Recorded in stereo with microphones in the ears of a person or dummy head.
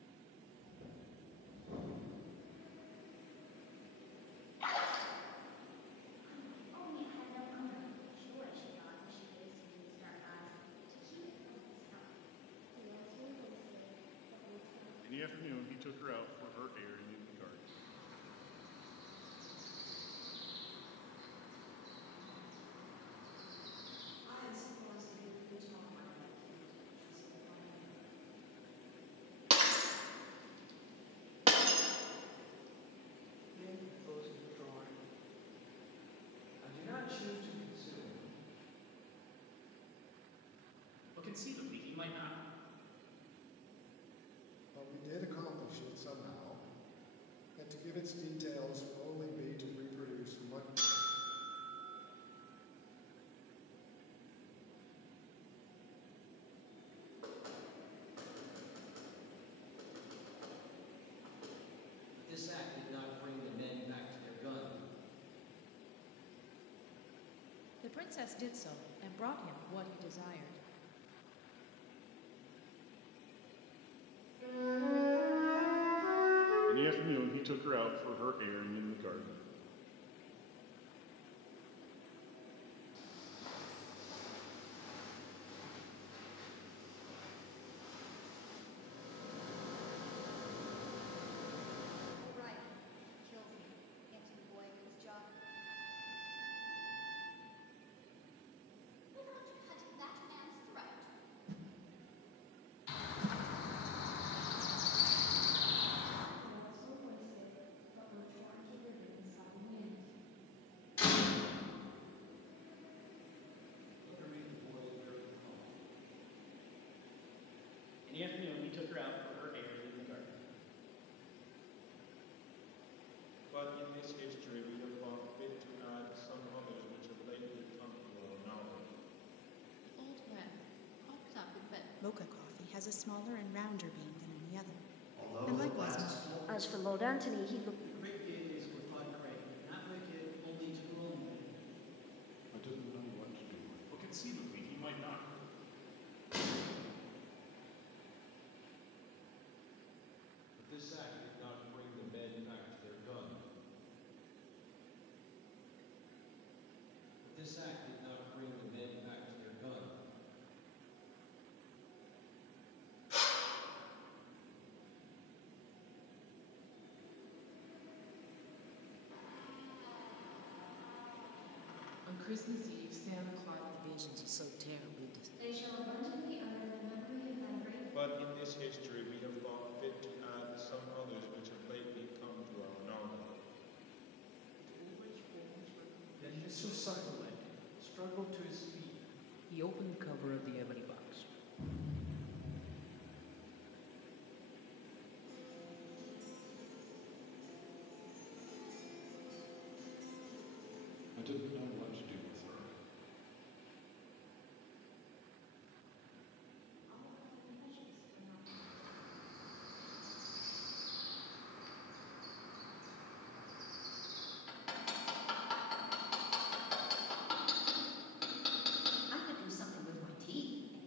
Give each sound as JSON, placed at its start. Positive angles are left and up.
{"t": 0.4, "sound": "breathing", "side_deg": -50, "distance_m": 2.5}
{"t": 4.6, "sound": "a splash", "side_deg": 5, "distance_m": 4.0}
{"t": 6.2, "sound": "a woman speaking", "side_deg": -80, "distance_m": 4.5}
{"t": 12.7, "sound": "a woman speaking", "side_deg": -45, "distance_m": 0.7}
{"t": 15.0, "sound": "a man speaking", "side_deg": 60, "distance_m": 0.6}
{"t": 17.7, "sound": "a bird", "side_deg": -75, "distance_m": 1.8}
{"t": 24.2, "sound": "a woman speaking", "side_deg": -70, "distance_m": 4.5}
{"t": 29.5, "sound": "breaking glass", "side_deg": -40, "distance_m": 1.2}
{"t": 33.6, "sound": "a drawer", "side_deg": -5, "distance_m": 0.8}
{"t": 36.6, "sound": "a man speaking", "side_deg": 0, "distance_m": 3.5}
{"t": 41.1, "sound": "a man speaking", "side_deg": -65, "distance_m": 1.9}
{"t": 44.7, "sound": "a man speaking", "side_deg": 10, "distance_m": 1.6}
{"t": 50.8, "sound": "a buzzer", "side_deg": -50, "distance_m": 4.5}
{"t": 57.2, "sound": "knocking", "side_deg": -65, "distance_m": 1.9}
{"t": 62.2, "sound": "a man speaking", "side_deg": -80, "distance_m": 2.5}
{"t": 67.8, "sound": "a woman speaking", "side_deg": 45, "distance_m": 0.7}
{"t": 74.4, "sound": "a flute", "side_deg": -55, "distance_m": 3.5}
{"t": 76.7, "sound": "a man speaking", "side_deg": -30, "distance_m": 0.5}
{"t": 83.0, "sound": "footsteps", "side_deg": 30, "distance_m": 3.0}
{"t": 88.7, "sound": "a rattle", "side_deg": -45, "distance_m": 4.0}
{"t": 92.2, "sound": "a woman speaking", "side_deg": -10, "distance_m": 1.4}
{"t": 95.3, "sound": "a trumpet", "side_deg": -80, "distance_m": 0.8}
{"t": 99.1, "sound": "a woman speaking", "side_deg": -25, "distance_m": 2.5}
{"t": 101.5, "sound": "a whoosh", "side_deg": -60, "distance_m": 0.9}
{"t": 102.9, "sound": "a bird", "side_deg": 75, "distance_m": 3.0}
{"t": 106.4, "sound": "a woman speaking", "side_deg": -75, "distance_m": 1.5}
{"t": 111.0, "sound": "a door slam", "side_deg": 10, "distance_m": 3.5}
{"t": 114.0, "sound": "a man speaking", "side_deg": -80, "distance_m": 3.5}
{"t": 118.1, "sound": "a man speaking", "side_deg": -10, "distance_m": 1.2}
{"t": 123.5, "sound": "a man speaking", "side_deg": 40, "distance_m": 1.8}
{"t": 129.8, "sound": "a woman speaking", "side_deg": 65, "distance_m": 1.2}
{"t": 132.0, "sound": "a woman speaking", "side_deg": 50, "distance_m": 0.5}
{"t": 135.2, "sound": "a man speaking", "side_deg": -55, "distance_m": 3.5}
{"t": 136.5, "sound": "a woman speaking", "side_deg": 5, "distance_m": 0.5}
{"t": 137.8, "sound": "a man speaking", "side_deg": -80, "distance_m": 2.5}
{"t": 142.5, "sound": "a man speaking", "side_deg": 40, "distance_m": 1.0}
{"t": 143.9, "sound": "a man speaking", "side_deg": 15, "distance_m": 1.9}
{"t": 146.3, "sound": "an explosion", "side_deg": -5, "distance_m": 1.8}
{"t": 150.6, "sound": "a man speaking", "side_deg": 25, "distance_m": 1.6}
{"t": 157.2, "sound": "a man speaking", "side_deg": -40, "distance_m": 3.0}
{"t": 163.1, "sound": "breathing", "side_deg": 35, "distance_m": 1.9}
{"t": 169.1, "sound": "a squeak", "side_deg": 70, "distance_m": 1.8}
{"t": 172.1, "sound": "a woman speaking", "side_deg": -80, "distance_m": 1.6}
{"t": 173.7, "sound": "a woman speaking", "side_deg": -75, "distance_m": 0.6}
{"t": 175.4, "sound": "a woman speaking", "side_deg": -85, "distance_m": 4.0}
{"t": 177.9, "sound": "a man speaking", "side_deg": 40, "distance_m": 1.5}
{"t": 184.6, "sound": "a woman speaking", "side_deg": -45, "distance_m": 0.8}
{"t": 186.2, "sound": "a man speaking", "side_deg": -10, "distance_m": 1.2}
{"t": 189.5, "sound": "a man speaking", "side_deg": 65, "distance_m": 0.7}
{"t": 191.6, "sound": "a thud", "side_deg": -25, "distance_m": 4.5}
{"t": 195.3, "sound": "a guitar", "side_deg": -40, "distance_m": 2.5}
{"t": 201.2, "sound": "a man speaking", "side_deg": -40, "distance_m": 1.8}
{"t": 206.9, "sound": "a woman speaking", "side_deg": -80, "distance_m": 3.0}
{"t": 208.5, "sound": "a bird", "side_deg": -50, "distance_m": 2.0}
{"t": 214.5, "sound": "hammering", "side_deg": 0, "distance_m": 3.0}
{"t": 219.1, "sound": "a woman speaking", "side_deg": 5, "distance_m": 3.5}